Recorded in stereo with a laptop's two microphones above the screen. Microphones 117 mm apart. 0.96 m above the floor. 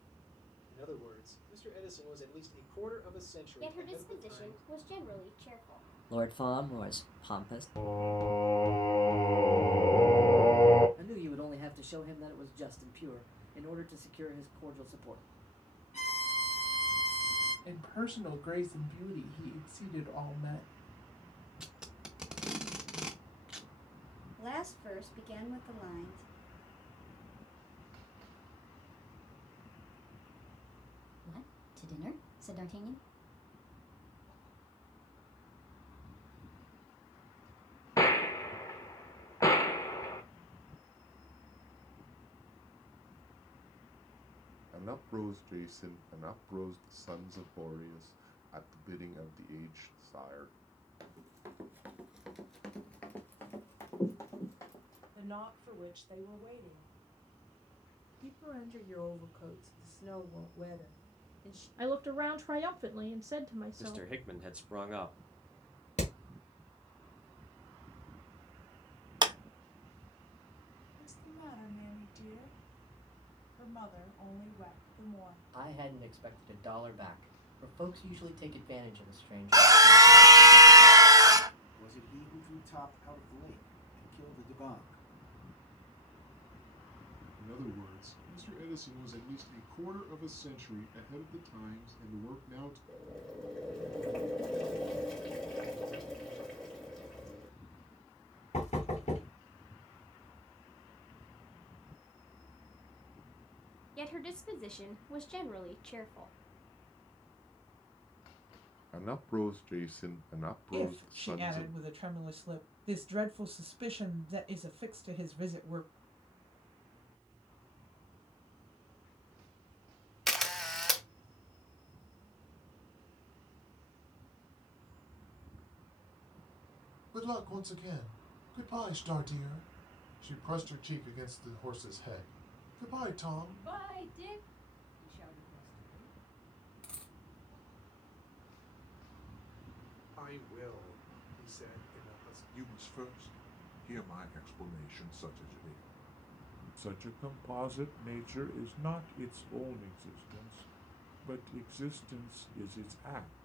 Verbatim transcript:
In other words, Mister Edison was at least a quarter of a century Yet her disposition was generally cheerful. Lord Faugham was pompous. I knew you would only have to show him that it was just and pure in order to secure his cordial support. In personal grace and beauty, he exceeded all men. The last verse began with the lines, "What? To dinner?" said D'Artagnan. And up rose Jason, and up rose the sons of Boreas at the bidding of the aged sire. The knock for which they were waiting. Keep her under your overcoat so the snow won't wet her. And sh- I looked around triumphantly and said to myself, Mister Hickman had sprung up. What's the matter, Mammy dear? Her mother only wept the more. I hadn't expected a dollar back, for folks usually take advantage of a stranger. Was it he who drew Top out of the lake and killed the Debonk? In other words, Mister Edison was at least a quarter of a century ahead of the times in the work now to... Yet her disposition was generally cheerful. And up rose Jason, and up rose if, she added of... with a tremulous lip, this dreadful suspicion that is affixed to his visit were... Good luck once again. Goodbye, Star dear. She pressed her cheek against the horse's head. Goodbye, Tom. Bye, Dick, he shouted lustily. I will, he said in a husky. You must first hear my explanation, such as it is. Such a composite nature is not its own existence, but existence is its act.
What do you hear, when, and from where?
0.7 s a man speaking: 10° left (ahead or behind), 2.5 m
3.6 s a woman speaking: 15° left (ahead or behind), 2.5 m
6.1 s a man speaking: 40° left (ahead or behind), 0.7 m
7.8 s singing: 30° left (ahead or behind), 1.3 m
11.0 s a man speaking: 20° right (ahead or behind), 1.9 m
15.9 s a violin: 75° left (ahead or behind), 1.6 m
17.6 s a woman speaking: 40° left (ahead or behind), 2 m
21.6 s tape being pulled: 5° right (ahead or behind), 0.5 m
24.4 s a woman speaking: 5° left (ahead or behind), 3 m
31.2 s a woman speaking: centre (ahead or behind), 0.7 m
38.0 s a gunshot: 30° left (ahead or behind), 0.7 m
44.7 s a man speaking: 30° right (ahead or behind), 1.0 m
51.0 s running footsteps: 30° right (ahead or behind), 1.1 m; by 55.0 s 30° left (ahead or behind), 2 m
55.1 s a woman speaking: 40° right (ahead or behind), 2 m
58.2 s a woman speaking: 5° left (ahead or behind), 2 m
61.8 s a woman speaking: 30° right (ahead or behind), 0.6 m
63.8 s a man speaking: 10° right (ahead or behind), 0.7 m
66.0 s hammering: 80° left, 1.8 m
69.2 s a clap: 40° right (ahead or behind), 0.5 m
71.0 s a woman speaking: 25° left (ahead or behind), 2.5 m
75.5 s a man speaking: 35° right (ahead or behind), 2.0 m
79.5 s a scream: 30° right (ahead or behind), 0.7 m
81.8 s a man speaking: 20° left (ahead or behind), 3 m
87.4 s a man speaking: 20° right (ahead or behind), 1.1 m
92.9 s boiling: 5° left (ahead or behind), 2.5 m
98.5 s knocking: 75° left (ahead or behind), 1.9 m
104.0 s a woman speaking: 5° left (ahead or behind), 0.7 m
108.9 s a man speaking: 10° left (ahead or behind), 0.5 m
110.7 s a woman speaking: 55° right (ahead or behind), 1.0 m
120.3 s a camera shutter: 5° left (ahead or behind), 0.6 m
127.1 s a man speaking: 40° right (ahead or behind), 2.5 m
133.6 s a woman speaking: 10° right (ahead or behind), 1.2 m
136.8 s a dropped coin: 5° left (ahead or behind), 1.6 m
140.2 s a man speaking: 10° left (ahead or behind), 2.5 m
142.5 s a man speaking: 10° left (ahead or behind), 0.6 m
146.8 s a man speaking: 20° right (ahead or behind), 0.8 m